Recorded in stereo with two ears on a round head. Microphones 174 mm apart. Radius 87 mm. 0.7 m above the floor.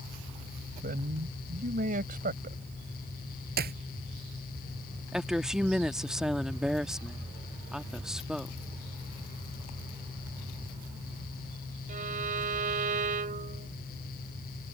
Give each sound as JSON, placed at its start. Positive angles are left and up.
{"t": 0.8, "sound": "a man speaking", "side_deg": -45}
{"t": 3.6, "sound": "a clap", "side_deg": -55}
{"t": 5.1, "sound": "a woman speaking", "side_deg": -5}
{"t": 11.9, "sound": "a violin", "side_deg": -45}